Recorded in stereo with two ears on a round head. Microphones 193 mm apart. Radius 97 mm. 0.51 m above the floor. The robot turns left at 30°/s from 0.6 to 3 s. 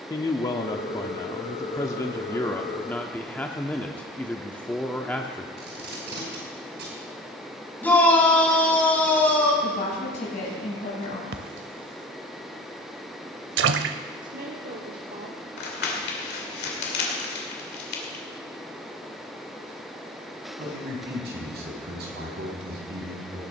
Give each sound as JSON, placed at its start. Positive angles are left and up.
{"t": 0.1, "sound": "a man speaking", "side_deg": 20, "distance_m": 0.7}
{"t": 5.6, "sound": "tape being pulled", "side_deg": -60, "distance_m": 5.0}
{"t": 7.8, "sound": "a shout", "side_deg": 10, "distance_m": 3.5}
{"t": 9.6, "sound": "a woman speaking", "side_deg": 35, "distance_m": 3.0}
{"t": 11.3, "sound": "a splash", "side_deg": -60, "distance_m": 0.6}
{"t": 14.2, "sound": "a woman speaking", "side_deg": -45, "distance_m": 1.0}
{"t": 15.6, "sound": "crumpling", "side_deg": 55, "distance_m": 2.5}
{"t": 20.6, "sound": "a man speaking", "side_deg": -55, "distance_m": 3.5}